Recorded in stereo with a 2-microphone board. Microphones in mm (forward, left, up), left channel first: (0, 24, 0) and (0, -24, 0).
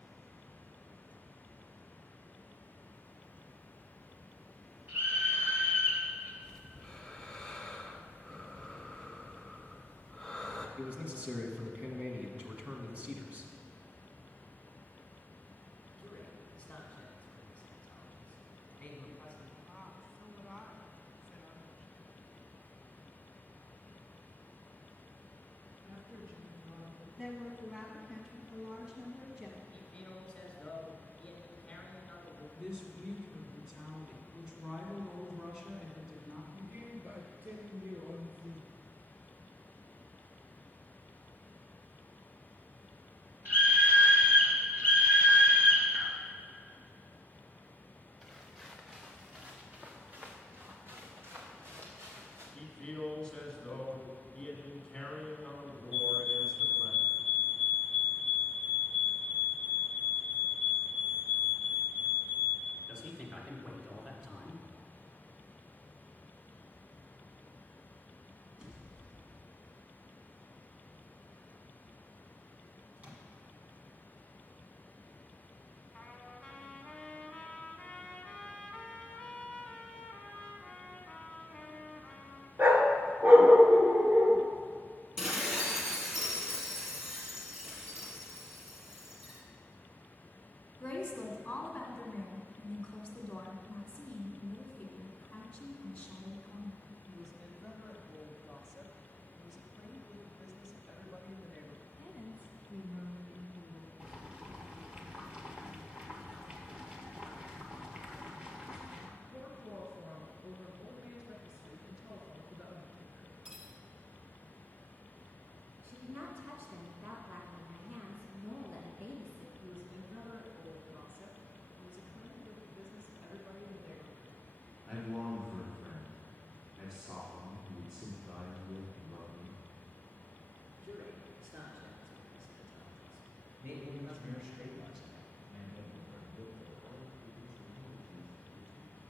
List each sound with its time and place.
4.9 s a scream: 55° right (ahead or behind), 3 m; by 6.3 s 40° right (ahead or behind), 2.5 m
6.4 s breathing: 15° left (ahead or behind), 1.0 m
10.8 s a man speaking: 30° right (ahead or behind), 1.3 m
16.0 s a man speaking: 30° left (ahead or behind), 1.5 m
19.6 s a woman speaking: 5° left (ahead or behind), 1.0 m
25.9 s a woman speaking: 50° right (ahead or behind), 2 m
27.2 s a woman speaking: 15° right (ahead or behind), 1.0 m
29.7 s a man speaking: 25° left (ahead or behind), 1.2 m
32.5 s a woman speaking: 15° right (ahead or behind), 2.0 m
36.5 s a man speaking: 40° right (ahead or behind), 3.5 m
43.5 s a scream: 45° right (ahead or behind), 2.5 m
48.2 s footsteps: centre (ahead or behind), 1.6 m; by 52.4 s 60° right (ahead or behind), 2.5 m
52.5 s a man speaking: 15° left (ahead or behind), 1.6 m
55.9 s a fire alarm: 15° right (ahead or behind), 2 m
62.9 s a man speaking: 15° right (ahead or behind), 1.9 m
68.6 s a pop: 20° right (ahead or behind), 1.2 m
73.0 s a microwave: 30° right (ahead or behind), 1.6 m
75.9 s a trumpet: 10° left (ahead or behind), 0.9 m
82.6 s a dog barking: 40° right (ahead or behind), 0.8 m
85.2 s dishes clattering: 10° right (ahead or behind), 2.5 m
90.8 s a woman speaking: 20° left (ahead or behind), 1.6 m
97.1 s a woman speaking: 10° right (ahead or behind), 1.0 m
102.0 s a woman speaking: 30° right (ahead or behind), 1.2 m
104.0 s boiling: 25° right (ahead or behind), 1.1 m
109.2 s a woman speaking: 25° right (ahead or behind), 2 m
113.5 s cutlery clinking: 15° right (ahead or behind), 1.1 m
115.8 s a woman speaking: 45° right (ahead or behind), 2 m
119.6 s a woman speaking: 40° right (ahead or behind), 1.5 m
124.9 s a man speaking: 15° right (ahead or behind), 1.5 m
130.8 s a man speaking: 55° right (ahead or behind), 3 m
133.6 s a man speaking: 15° right (ahead or behind), 3 m
136.8 s a man speaking: 25° right (ahead or behind), 3 m